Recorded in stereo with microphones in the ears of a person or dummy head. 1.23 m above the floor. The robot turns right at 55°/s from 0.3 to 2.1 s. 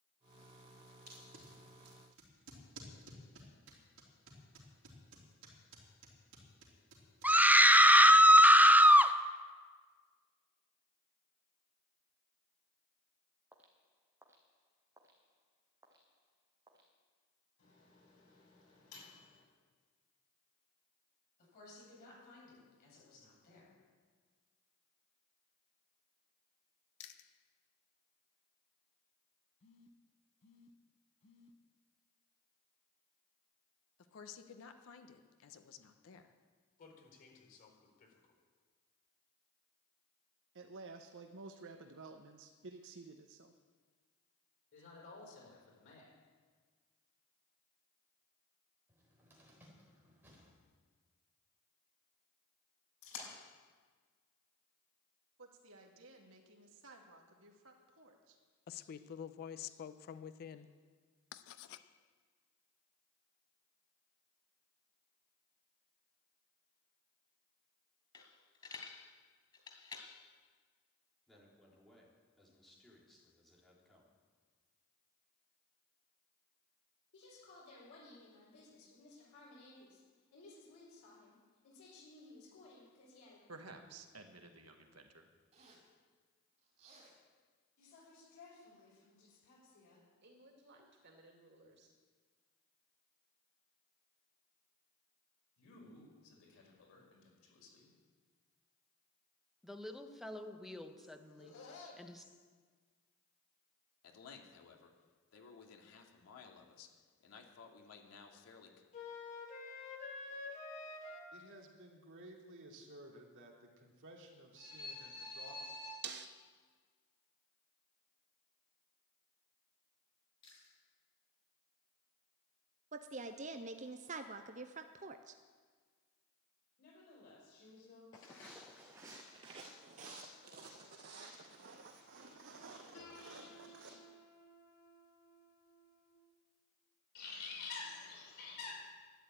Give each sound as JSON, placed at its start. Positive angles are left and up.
{"t": 1.1, "sound": "tape being pulled", "side_deg": -50, "distance_m": 3.5}
{"t": 7.2, "sound": "a scream", "side_deg": -5, "distance_m": 0.6}
{"t": 13.5, "sound": "footsteps", "side_deg": -10, "distance_m": 1.6}
{"t": 17.6, "sound": "a microwave", "side_deg": 85, "distance_m": 8.5}
{"t": 21.4, "sound": "a woman speaking", "side_deg": 50, "distance_m": 9.0}
{"t": 27.0, "sound": "chewing", "side_deg": 65, "distance_m": 1.3}
{"t": 29.6, "sound": "a phone buzzing", "side_deg": 35, "distance_m": 1.5}
{"t": 34.0, "sound": "a woman speaking", "side_deg": 70, "distance_m": 1.1}
{"t": 36.8, "sound": "a man speaking", "side_deg": 45, "distance_m": 4.0}
{"t": 40.5, "sound": "a man speaking", "side_deg": -70, "distance_m": 0.8}
{"t": 44.7, "sound": "a man speaking", "side_deg": 70, "distance_m": 5.5}
{"t": 48.9, "sound": "a cupboard door", "side_deg": -10, "distance_m": 4.0}
{"t": 53.0, "sound": "a splash", "side_deg": 75, "distance_m": 5.0}
{"t": 55.4, "sound": "a woman speaking", "side_deg": -75, "distance_m": 2.0}
{"t": 58.7, "sound": "a woman speaking", "side_deg": 50, "distance_m": 0.7}
{"t": 61.3, "sound": "writing", "side_deg": 70, "distance_m": 0.7}
{"t": 68.1, "sound": "a dropped coin", "side_deg": 25, "distance_m": 2.5}
{"t": 71.3, "sound": "a man speaking", "side_deg": 0, "distance_m": 4.0}
{"t": 77.1, "sound": "a woman speaking", "side_deg": 80, "distance_m": 5.0}
{"t": 83.5, "sound": "a man speaking", "side_deg": -75, "distance_m": 1.5}
{"t": 85.5, "sound": "a zipper", "side_deg": -35, "distance_m": 4.5}
{"t": 87.8, "sound": "a woman speaking", "side_deg": 70, "distance_m": 5.5}
{"t": 90.2, "sound": "a woman speaking", "side_deg": -55, "distance_m": 2.5}
{"t": 95.6, "sound": "a man speaking", "side_deg": 75, "distance_m": 5.5}
{"t": 99.6, "sound": "a woman speaking", "side_deg": 0, "distance_m": 1.1}
{"t": 101.2, "sound": "laughter", "side_deg": 85, "distance_m": 5.5}
{"t": 104.0, "sound": "a man speaking", "side_deg": 80, "distance_m": 2.5}
{"t": 108.9, "sound": "a flute", "side_deg": 40, "distance_m": 2.5}
{"t": 111.3, "sound": "a man speaking", "side_deg": -70, "distance_m": 2.5}
{"t": 114.6, "sound": "a violin", "side_deg": 20, "distance_m": 7.5}
{"t": 116.0, "sound": "a snare drum", "side_deg": -50, "distance_m": 0.8}
{"t": 120.4, "sound": "chewing", "side_deg": 30, "distance_m": 8.0}
{"t": 122.9, "sound": "a woman speaking", "side_deg": -35, "distance_m": 0.6}
{"t": 126.8, "sound": "a woman speaking", "side_deg": 55, "distance_m": 4.0}
{"t": 128.1, "sound": "footsteps", "side_deg": 20, "distance_m": 1.2}
{"t": 132.9, "sound": "a piano", "side_deg": 80, "distance_m": 7.0}
{"t": 137.2, "sound": "a bird", "side_deg": 55, "distance_m": 5.5}